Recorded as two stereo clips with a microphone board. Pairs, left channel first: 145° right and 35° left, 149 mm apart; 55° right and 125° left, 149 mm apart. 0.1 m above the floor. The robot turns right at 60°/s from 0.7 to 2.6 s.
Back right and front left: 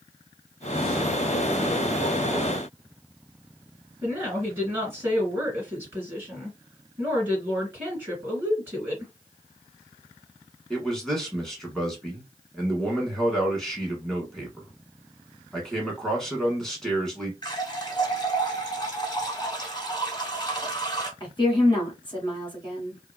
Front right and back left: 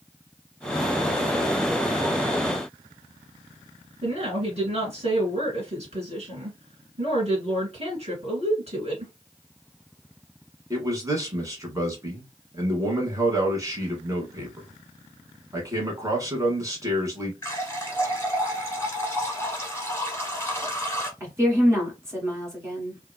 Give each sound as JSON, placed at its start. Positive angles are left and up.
{"t": 4.0, "sound": "a woman speaking", "azimuth_deg": 105, "distance_m": 2.5}
{"t": 10.7, "sound": "a man speaking", "azimuth_deg": 135, "distance_m": 1.3}
{"t": 17.4, "sound": "a running tap", "azimuth_deg": -115, "distance_m": 1.1}
{"t": 21.2, "sound": "a woman speaking", "azimuth_deg": -175, "distance_m": 1.7}